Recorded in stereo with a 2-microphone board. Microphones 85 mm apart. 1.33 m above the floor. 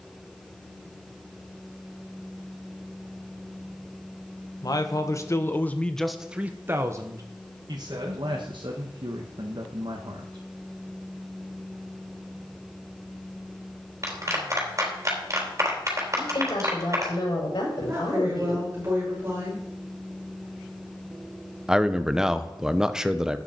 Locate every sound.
4.6 s a man speaking: 50° left (ahead or behind), 1.5 m; by 8.2 s 60° right (ahead or behind), 1.9 m
8.1 s a man speaking: 70° right (ahead or behind), 1.2 m
14.0 s a clap: 40° right (ahead or behind), 3.5 m
16.2 s a woman speaking: 65° left (ahead or behind), 7 m
17.9 s a woman speaking: 30° right (ahead or behind), 6.5 m
21.7 s a man speaking: 10° right (ahead or behind), 0.8 m